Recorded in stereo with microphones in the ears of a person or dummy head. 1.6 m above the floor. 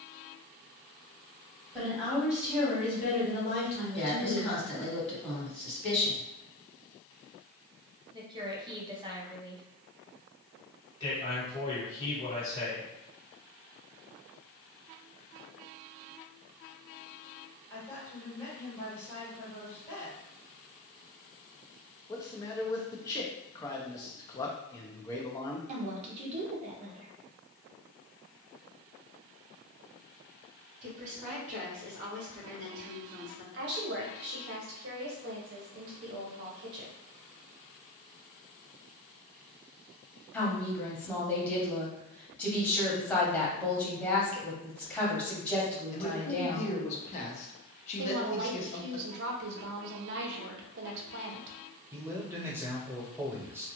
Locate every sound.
1.7 s a woman speaking: 5° left (ahead or behind), 1.6 m; by 4.7 s 70° left (ahead or behind), 1.4 m
4.0 s a woman speaking: 5° left (ahead or behind), 1.6 m
8.1 s a woman speaking: 25° right (ahead or behind), 0.7 m
11.0 s a man speaking: 20° left (ahead or behind), 1.6 m
17.7 s a woman speaking: 10° left (ahead or behind), 1.6 m
22.1 s a man speaking: 15° left (ahead or behind), 0.6 m
25.7 s a woman speaking: 45° right (ahead or behind), 0.7 m
30.8 s a woman speaking: 45° right (ahead or behind), 1.0 m
33.5 s a woman speaking: 60° right (ahead or behind), 0.8 m
40.3 s a woman speaking: 10° left (ahead or behind), 0.7 m
45.9 s a man speaking: 40° left (ahead or behind), 0.8 m
48.0 s a woman speaking: 65° right (ahead or behind), 0.6 m
51.9 s a man speaking: 10° right (ahead or behind), 0.7 m